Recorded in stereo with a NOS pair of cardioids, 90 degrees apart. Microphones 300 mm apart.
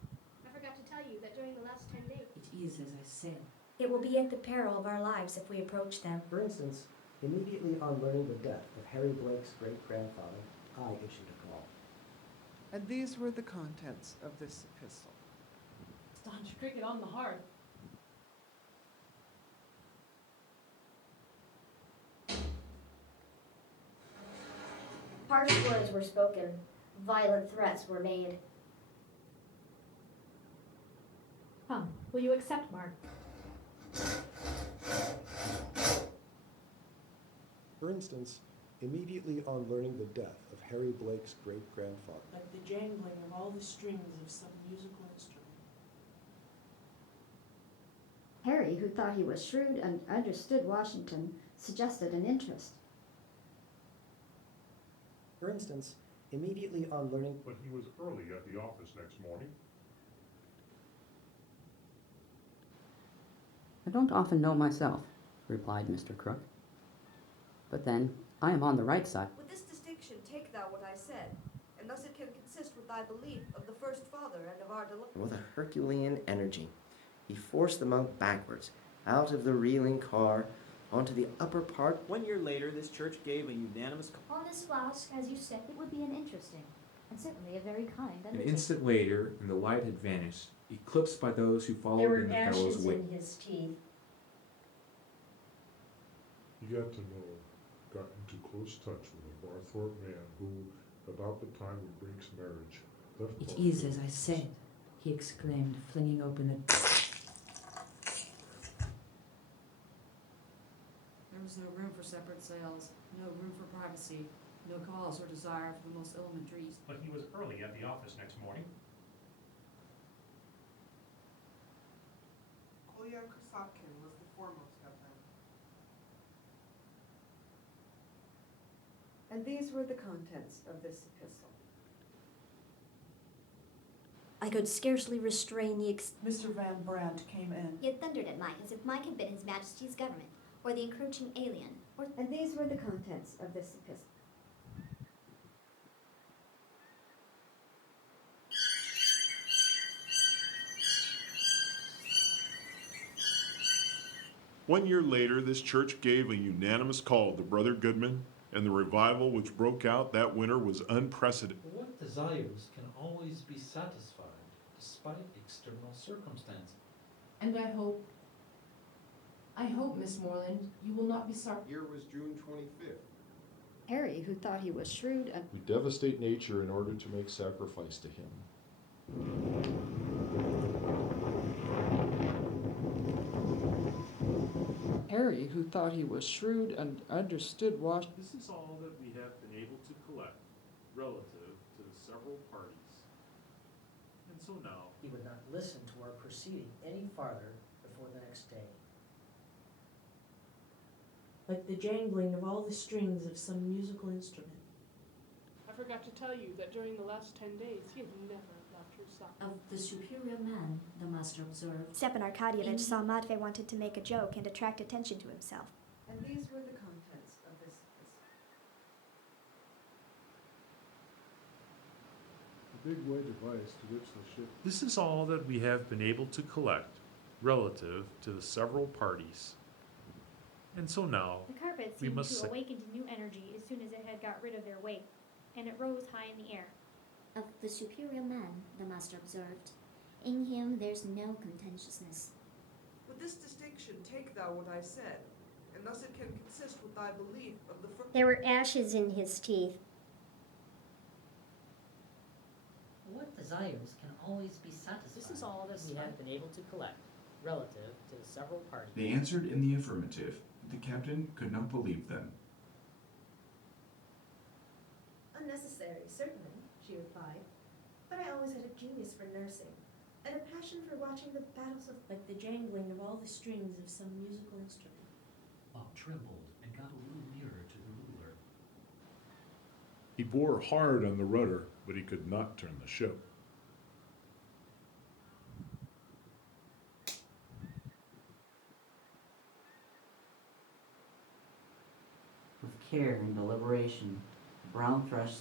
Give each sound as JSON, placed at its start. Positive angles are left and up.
{"t": 0.4, "sound": "a woman speaking", "azimuth_deg": -35, "distance_m": 2.0}
{"t": 2.4, "sound": "a woman speaking", "azimuth_deg": -40, "distance_m": 3.0}
{"t": 3.8, "sound": "a woman speaking", "azimuth_deg": 40, "distance_m": 1.4}
{"t": 6.3, "sound": "a man speaking", "azimuth_deg": 70, "distance_m": 1.0}
{"t": 12.7, "sound": "a woman speaking", "azimuth_deg": 0, "distance_m": 0.5}
{"t": 16.1, "sound": "a woman speaking", "azimuth_deg": 20, "distance_m": 3.0}
{"t": 22.3, "sound": "a rattle", "azimuth_deg": -35, "distance_m": 2.5}
{"t": 25.3, "sound": "a woman speaking", "azimuth_deg": 35, "distance_m": 3.5}
{"t": 31.7, "sound": "a woman speaking", "azimuth_deg": 0, "distance_m": 1.0}
{"t": 33.0, "sound": "sawing", "azimuth_deg": -5, "distance_m": 1.6}
{"t": 37.8, "sound": "a man speaking", "azimuth_deg": -25, "distance_m": 0.6}
{"t": 42.3, "sound": "a woman speaking", "azimuth_deg": 20, "distance_m": 3.0}
{"t": 48.4, "sound": "a woman speaking", "azimuth_deg": 50, "distance_m": 0.8}
{"t": 55.4, "sound": "a man speaking", "azimuth_deg": -25, "distance_m": 0.9}
{"t": 57.5, "sound": "a man speaking", "azimuth_deg": 10, "distance_m": 1.7}
{"t": 63.9, "sound": "a man speaking", "azimuth_deg": 10, "distance_m": 0.6}
{"t": 69.4, "sound": "a woman speaking", "azimuth_deg": 0, "distance_m": 2.5}
{"t": 75.2, "sound": "a man speaking", "azimuth_deg": 45, "distance_m": 0.7}
{"t": 82.1, "sound": "a man speaking", "azimuth_deg": 10, "distance_m": 0.6}
{"t": 84.3, "sound": "a woman speaking", "azimuth_deg": -45, "distance_m": 2.0}
{"t": 85.7, "sound": "a woman speaking", "azimuth_deg": 10, "distance_m": 0.6}
{"t": 88.3, "sound": "a man speaking", "azimuth_deg": 50, "distance_m": 0.7}
{"t": 92.0, "sound": "a woman speaking", "azimuth_deg": 30, "distance_m": 3.5}
{"t": 96.6, "sound": "a man speaking", "azimuth_deg": -5, "distance_m": 1.1}
{"t": 103.4, "sound": "a woman speaking", "azimuth_deg": 45, "distance_m": 0.7}
{"t": 106.7, "sound": "a splash", "azimuth_deg": 10, "distance_m": 0.7}
{"t": 111.3, "sound": "a woman speaking", "azimuth_deg": -55, "distance_m": 1.5}
{"t": 116.9, "sound": "a man speaking", "azimuth_deg": 30, "distance_m": 3.5}
{"t": 122.9, "sound": "a woman speaking", "azimuth_deg": 30, "distance_m": 3.5}
{"t": 129.3, "sound": "a woman speaking", "azimuth_deg": 5, "distance_m": 2.5}
{"t": 134.4, "sound": "a woman speaking", "azimuth_deg": 0, "distance_m": 0.8}
{"t": 136.2, "sound": "a woman speaking", "azimuth_deg": -10, "distance_m": 3.0}
{"t": 137.8, "sound": "a woman speaking", "azimuth_deg": 70, "distance_m": 1.1}
{"t": 142.2, "sound": "a woman speaking", "azimuth_deg": 10, "distance_m": 0.9}
{"t": 148.5, "sound": "a bird", "azimuth_deg": 30, "distance_m": 1.0}
{"t": 154.7, "sound": "a man speaking", "azimuth_deg": -70, "distance_m": 0.5}
{"t": 161.6, "sound": "a man speaking", "azimuth_deg": 25, "distance_m": 2.5}
{"t": 167.4, "sound": "a woman speaking", "azimuth_deg": 65, "distance_m": 1.9}
{"t": 171.7, "sound": "a man speaking", "azimuth_deg": 0, "distance_m": 3.0}
{"t": 173.9, "sound": "a woman speaking", "azimuth_deg": 25, "distance_m": 0.7}
{"t": 175.5, "sound": "a man speaking", "azimuth_deg": 15, "distance_m": 0.8}
{"t": 179.1, "sound": "snoring", "azimuth_deg": 25, "distance_m": 0.8}
{"t": 185.1, "sound": "a woman speaking", "azimuth_deg": 20, "distance_m": 0.6}
{"t": 188.2, "sound": "a man speaking", "azimuth_deg": 25, "distance_m": 3.0}
{"t": 195.0, "sound": "a man speaking", "azimuth_deg": -10, "distance_m": 3.0}
{"t": 201.5, "sound": "a woman speaking", "azimuth_deg": 10, "distance_m": 1.4}
{"t": 205.7, "sound": "a woman speaking", "azimuth_deg": -20, "distance_m": 1.0}
{"t": 209.4, "sound": "a woman speaking", "azimuth_deg": 45, "distance_m": 3.0}
{"t": 211.9, "sound": "a woman speaking", "azimuth_deg": -60, "distance_m": 0.6}
{"t": 216.1, "sound": "a woman speaking", "azimuth_deg": 20, "distance_m": 3.0}
{"t": 222.7, "sound": "a man speaking", "azimuth_deg": 65, "distance_m": 0.6}
{"t": 224.6, "sound": "a man speaking", "azimuth_deg": -60, "distance_m": 0.6}
{"t": 231.5, "sound": "a woman speaking", "azimuth_deg": 20, "distance_m": 0.9}
{"t": 237.3, "sound": "a woman speaking", "azimuth_deg": -30, "distance_m": 0.7}
{"t": 243.1, "sound": "a woman speaking", "azimuth_deg": 40, "distance_m": 1.6}
{"t": 248.1, "sound": "a woman speaking", "azimuth_deg": -45, "distance_m": 0.6}
{"t": 253.1, "sound": "a man speaking", "azimuth_deg": -55, "distance_m": 2.5}
{"t": 255.2, "sound": "a man speaking", "azimuth_deg": 15, "distance_m": 0.9}
{"t": 258.9, "sound": "a man speaking", "azimuth_deg": -5, "distance_m": 3.0}
{"t": 265.3, "sound": "a woman speaking", "azimuth_deg": -55, "distance_m": 1.7}
{"t": 272.1, "sound": "a woman speaking", "azimuth_deg": -30, "distance_m": 2.0}
{"t": 275.7, "sound": "a man speaking", "azimuth_deg": -25, "distance_m": 3.5}
{"t": 280.2, "sound": "a man speaking", "azimuth_deg": 30, "distance_m": 0.8}
{"t": 287.1, "sound": "a finger snap", "azimuth_deg": -35, "distance_m": 1.9}
{"t": 292.6, "sound": "a man speaking", "azimuth_deg": -70, "distance_m": 1.1}